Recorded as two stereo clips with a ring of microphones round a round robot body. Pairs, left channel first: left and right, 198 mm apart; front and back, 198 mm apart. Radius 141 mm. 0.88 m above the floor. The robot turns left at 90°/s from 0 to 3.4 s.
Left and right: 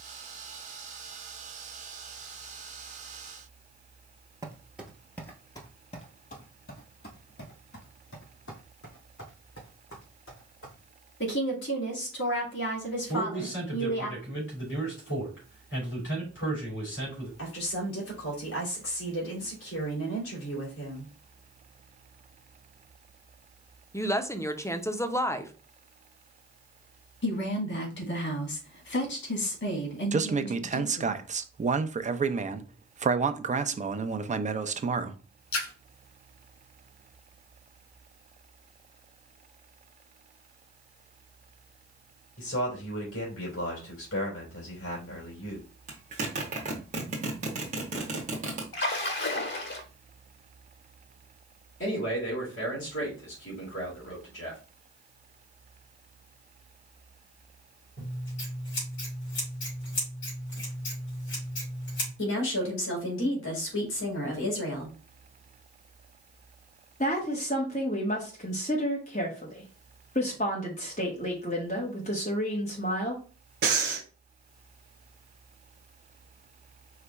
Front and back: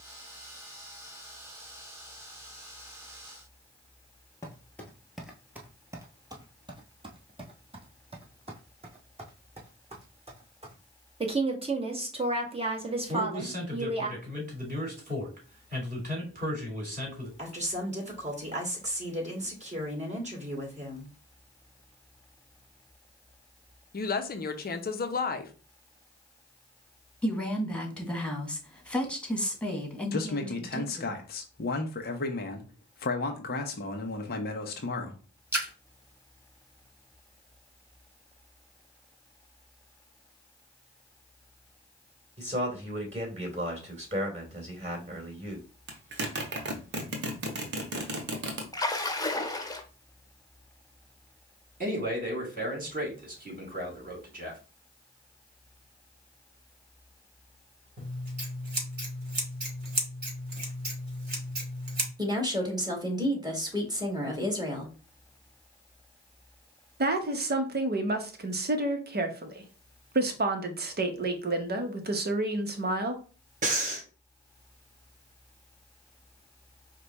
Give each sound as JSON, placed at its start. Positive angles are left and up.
{"t": 4.4, "sound": "footsteps", "azimuth_deg": -45, "distance_m": 0.9}
{"t": 11.2, "sound": "a woman speaking", "azimuth_deg": 120, "distance_m": 1.6}
{"t": 13.1, "sound": "a man speaking", "azimuth_deg": 135, "distance_m": 3.5}
{"t": 17.4, "sound": "a woman speaking", "azimuth_deg": 125, "distance_m": 2.5}
{"t": 23.9, "sound": "a woman speaking", "azimuth_deg": 15, "distance_m": 0.7}
{"t": 27.2, "sound": "a woman speaking", "azimuth_deg": 85, "distance_m": 1.6}
{"t": 30.1, "sound": "a man speaking", "azimuth_deg": -40, "distance_m": 0.7}
{"t": 35.5, "sound": "a splash", "azimuth_deg": 100, "distance_m": 2.5}
{"t": 42.4, "sound": "a man speaking", "azimuth_deg": 125, "distance_m": 3.0}
{"t": 45.9, "sound": "a zipper", "azimuth_deg": -150, "distance_m": 0.7}
{"t": 48.7, "sound": "a splash", "azimuth_deg": 70, "distance_m": 1.0}
{"t": 51.8, "sound": "a man speaking", "azimuth_deg": 135, "distance_m": 3.0}
{"t": 58.0, "sound": "scissors", "azimuth_deg": 140, "distance_m": 2.5}
{"t": 62.2, "sound": "a woman speaking", "azimuth_deg": 110, "distance_m": 1.9}
{"t": 67.0, "sound": "a woman speaking", "azimuth_deg": 150, "distance_m": 1.0}
{"t": 73.6, "sound": "breathing", "azimuth_deg": -130, "distance_m": 0.6}